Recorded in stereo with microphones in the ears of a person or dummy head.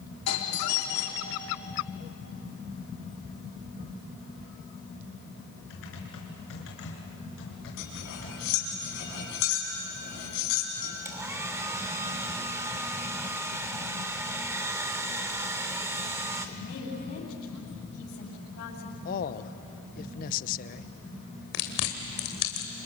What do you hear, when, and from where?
0.3 s a doorbell: 80° left, 4 m
5.7 s typing on a keyboard: 75° left (ahead or behind), 4 m
7.8 s cutlery clinking: 75° left (ahead or behind), 7 m
11.1 s a hair dryer: 15° right (ahead or behind), 1.3 m
16.6 s a woman speaking: 70° left (ahead or behind), 8.5 m
19.1 s a man speaking: 45° left (ahead or behind), 0.9 m
21.5 s chewing: 70° left (ahead or behind), 2.5 m